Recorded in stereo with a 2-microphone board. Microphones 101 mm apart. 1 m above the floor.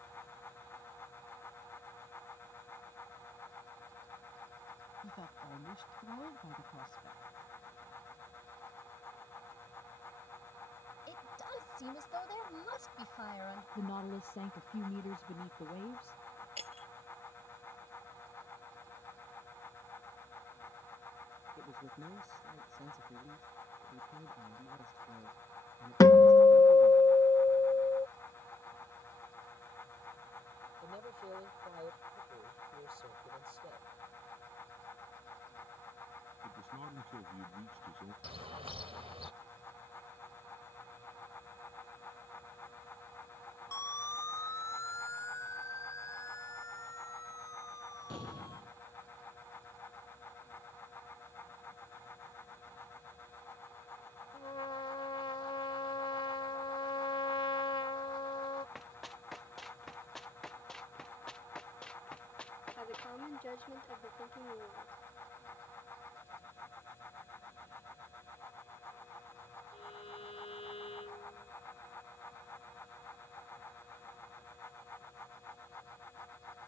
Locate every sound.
5.0 s a woman speaking: 45° left (ahead or behind)
11.1 s a woman speaking: 40° left (ahead or behind)
13.8 s a woman speaking: 70° left (ahead or behind)
16.6 s breaking glass: 80° right
21.6 s a man speaking: 30° right (ahead or behind)
26.0 s a guitar: 35° left (ahead or behind)
30.8 s a man speaking: 70° right (ahead or behind)
36.4 s a man speaking: 80° right
38.2 s a bird: 70° right (ahead or behind)
43.7 s a siren: 25° left (ahead or behind); by 48.6 s 35° left (ahead or behind)
48.1 s an explosion: 65° right (ahead or behind)
54.3 s a trumpet: 55° left (ahead or behind)
58.8 s running footsteps: centre (ahead or behind); by 63.2 s 10° left (ahead or behind)
62.8 s a woman speaking: 15° left (ahead or behind)
69.7 s a violin: 70° left (ahead or behind)